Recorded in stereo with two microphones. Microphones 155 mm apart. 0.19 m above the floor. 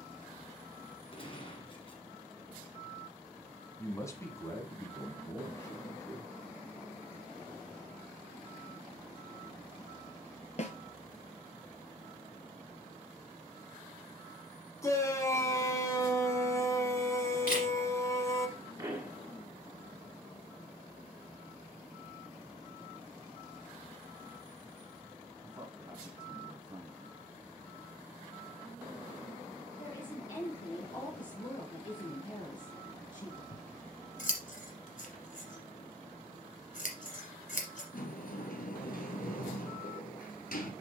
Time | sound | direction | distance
1.1 | a gunshot | 35° left (ahead or behind) | 1.6 m
3.8 | a man speaking | 20° left (ahead or behind) | 1.5 m
10.6 | a snare drum | 50° left (ahead or behind) | 0.9 m
14.8 | a shout | 20° left (ahead or behind) | 1.6 m
17.5 | a camera shutter | 70° left (ahead or behind) | 3.5 m
18.8 | a pop | 25° right (ahead or behind) | 2 m
25.4 | a man speaking | 25° right (ahead or behind) | 1.4 m
29.8 | a woman speaking | 55° left (ahead or behind) | 3 m
33.5 | scissors | 60° left (ahead or behind) | 1.6 m
37.9 | a sliding door | 75° left (ahead or behind) | 1.1 m